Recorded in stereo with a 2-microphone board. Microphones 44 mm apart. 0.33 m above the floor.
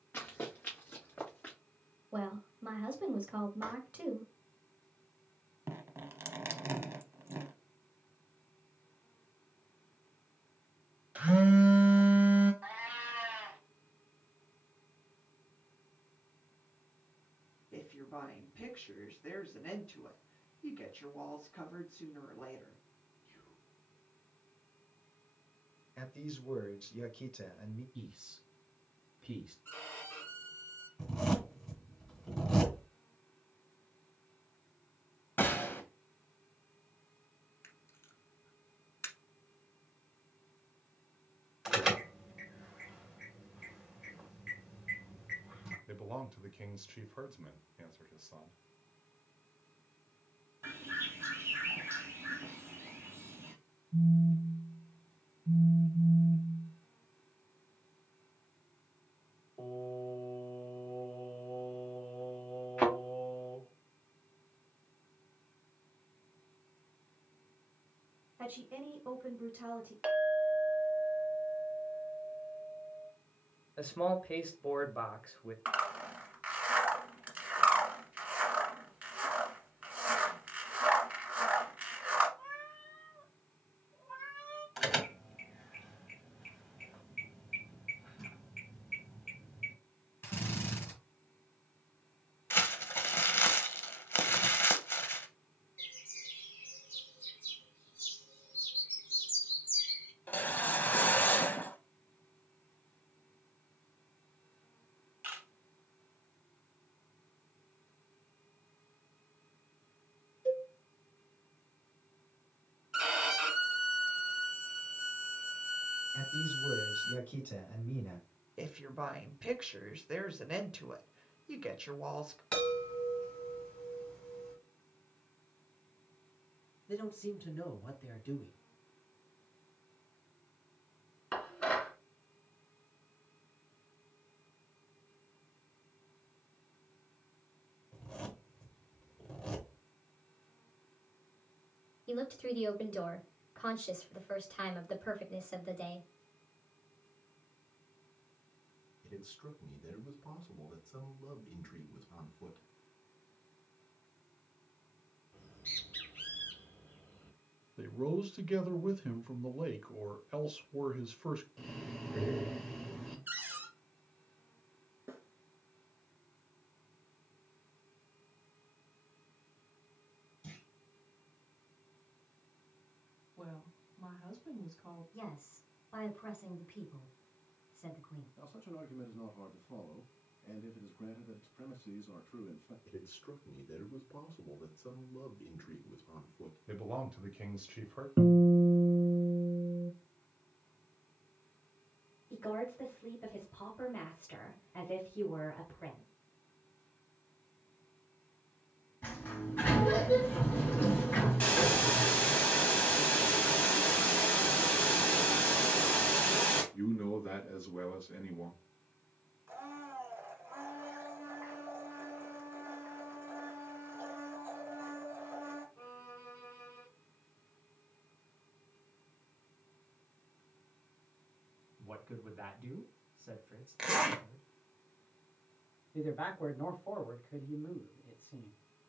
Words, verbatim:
Well, my husband was called Mark, too. If you're buying pictures, there's an end to it. You get your walls covered sooner or later. At these words, Yaquita and me Peace. Peace. They belong to the king's chief herdsman, answered his son. Had she any open brutality? A small pasteboard box with At these words, Yaquita and Mina. If you're buying pictures, there's an end to it. You get your walls. They don't seem to know what they are doing. He looked through the open door, conscious for the first time of the perfectness of the day. It had struck me that it was possible that some love intrigue was on foot. They rose together with him from the lake, or else were his first... Well, my husband was called... Yes, by oppressing the people, said the queen. Now, such an argument is not hard to follow, and if it is granted that its premises are true in fact... It had struck me that it was possible that some love intrigue was on foot. They belong to the king's chief herd. He guards the sleep of his pauper master as if he were a prince. You know that as well as anyone. What good would that do? Said Fritz. Neither backward nor forward could he move, it seemed.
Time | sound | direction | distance
0.1 | running footsteps | 45° left (ahead or behind) | 2.5 m
2.1 | a woman speaking | 35° right (ahead or behind) | 1.4 m
3.6 | writing | 60° right (ahead or behind) | 2 m
5.7 | dripping | 75° right (ahead or behind) | 0.6 m
11.2 | a phone buzzing | 35° right (ahead or behind) | 1.0 m
12.6 | a cat meowing | 35° right (ahead or behind) | 1.4 m
17.7 | a woman speaking | 20° left (ahead or behind) | 2.5 m
23.2 | whispering | 50° left (ahead or behind) | 3 m
26.0 | a man speaking | 20° left (ahead or behind) | 1.0 m
27.9 | a man speaking | 20° right (ahead or behind) | 1.5 m
29.6 | a violin | 50° left (ahead or behind) | 3 m
31.0 | a zipper | 10° left (ahead or behind) | 2.5 m
35.4 | a gunshot | 50° left (ahead or behind) | 1.0 m
37.6 | a camera shutter | 80° left | 1.0 m
41.6 | an alarm | 10° right (ahead or behind) | 1.9 m
45.9 | a man speaking | 20° right (ahead or behind) | 0.9 m
50.6 | a bird | 80° right | 1.8 m
53.9 | a phone buzzing | 40° right (ahead or behind) | 1.4 m
59.6 | singing | 50° left (ahead or behind) | 3 m
62.8 | a thud | 25° left (ahead or behind) | 2 m
68.4 | a woman speaking | 45° right (ahead or behind) | 1.4 m
70.0 | a clink | 35° right (ahead or behind) | 1.1 m
73.8 | a man speaking | 30° left (ahead or behind) | 1.0 m
75.7 | a zipper | 30° right (ahead or behind) | 1.5 m
82.4 | a cat meowing | 40° left (ahead or behind) | 2.5 m
84.8 | an alarm | centre (ahead or behind) | 2.5 m
90.2 | a drill | 60° left (ahead or behind) | 2.5 m
92.5 | crumpling | 65° left (ahead or behind) | 0.6 m
95.8 | a bird | 45° left (ahead or behind) | 2 m
100.3 | a whoosh | 50° left (ahead or behind) | 0.5 m
105.2 | a camera shutter | 45° right (ahead or behind) | 1.7 m
110.5 | a cowbell | 30° left (ahead or behind) | 2 m
112.9 | a violin | 15° right (ahead or behind) | 2.0 m
116.1 | a man speaking | 40° left (ahead or behind) | 3 m
118.6 | a woman speaking | 15° right (ahead or behind) | 0.8 m
122.5 | a chime | 20° left (ahead or behind) | 3.5 m
126.9 | a man speaking | 50° left (ahead or behind) | 3 m
131.3 | dishes clattering | 25° left (ahead or behind) | 2 m
137.9 | a zipper | 20° left (ahead or behind) | 1.2 m
142.1 | a woman speaking | 30° left (ahead or behind) | 3 m
149.0 | a man speaking | 25° left (ahead or behind) | 3.5 m
155.3 | a bird | 45° left (ahead or behind) | 2 m
157.8 | a man speaking | 20° right (ahead or behind) | 0.9 m
161.6 | breathing | 5° left (ahead or behind) | 1.3 m
163.3 | a cupboard door | 55° right (ahead or behind) | 1.5 m
165.1 | a snare drum | 85° right | 1.1 m
170.4 | a clunk | 25° left (ahead or behind) | 3.5 m
173.4 | a woman speaking | 5° left (ahead or behind) | 2 m
175.1 | a woman speaking | 50° left (ahead or behind) | 3 m
178.4 | a man speaking | 60° left (ahead or behind) | 2.5 m
182.8 | a man speaking | 50° left (ahead or behind) | 3 m
186.7 | a man speaking | 20° right (ahead or behind) | 1.0 m
188.2 | a guitar | 80° right | 0.6 m
192.3 | a woman speaking | 50° left (ahead or behind) | 1.8 m
199.0 | a sliding door | 40° left (ahead or behind) | 3 m
201.4 | a hiss | 30° left (ahead or behind) | 1.7 m
206.7 | a man speaking | 45° left (ahead or behind) | 2.5 m
209.5 | a blender | 65° right (ahead or behind) | 1.9 m
215.8 | a violin | 60° left (ahead or behind) | 3 m
221.8 | a man speaking | 50° right (ahead or behind) | 2 m
223.8 | a zipper | 20° right (ahead or behind) | 1.4 m
225.9 | a man speaking | 50° left (ahead or behind) | 1.6 m